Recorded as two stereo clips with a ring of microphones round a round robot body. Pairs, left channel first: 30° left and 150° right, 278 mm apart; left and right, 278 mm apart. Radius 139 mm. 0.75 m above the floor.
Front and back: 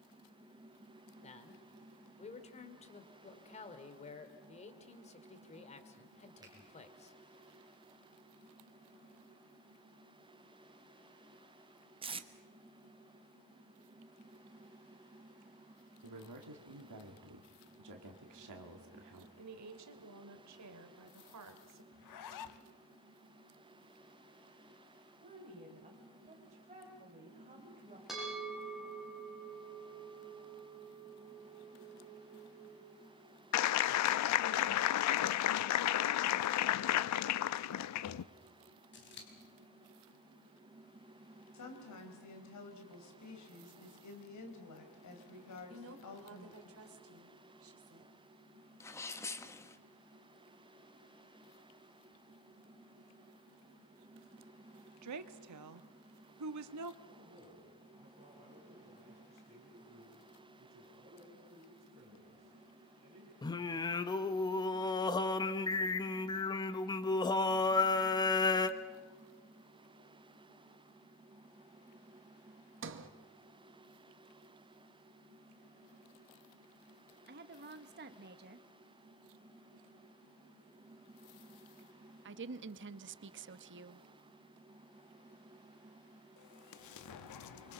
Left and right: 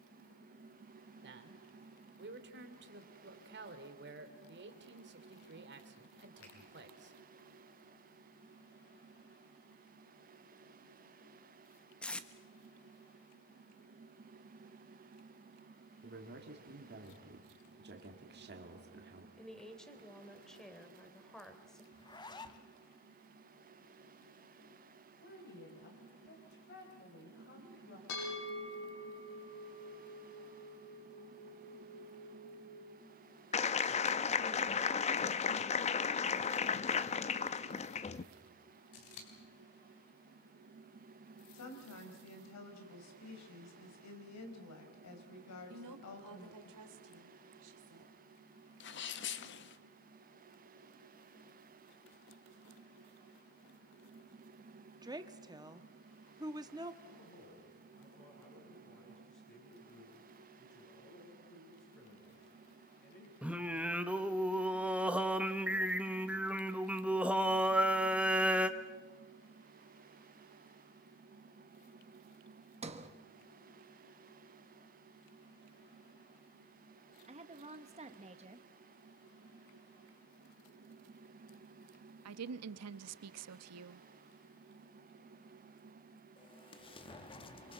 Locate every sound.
1.2 s a man speaking: 35° right, 2.5 m
6.4 s a finger snap: 135° left, 7.5 m
12.0 s tape being pulled: 170° left, 1.0 m
16.0 s a man speaking: 140° right, 2 m
19.4 s a woman speaking: straight behind, 2.5 m
21.9 s a zipper: 15° left, 1.3 m
25.2 s a woman speaking: 145° left, 3.5 m
28.1 s a bell: 120° left, 10 m
33.5 s a clap: 25° left, 0.6 m
38.9 s scissors: 80° left, 4.5 m
41.5 s a woman speaking: 55° left, 4.5 m
45.7 s a woman speaking: 110° right, 3.5 m
48.8 s a sneeze: 105° left, 1.3 m
55.0 s a woman speaking: 165° right, 1.2 m
57.0 s a man speaking: 140° left, 6 m
63.4 s singing: 10° right, 0.9 m
72.8 s a sliding door: 145° right, 1.2 m
77.3 s a woman speaking: 140° right, 0.8 m
82.2 s a woman speaking: 110° right, 0.7 m
86.4 s an explosion: 20° left, 1.0 m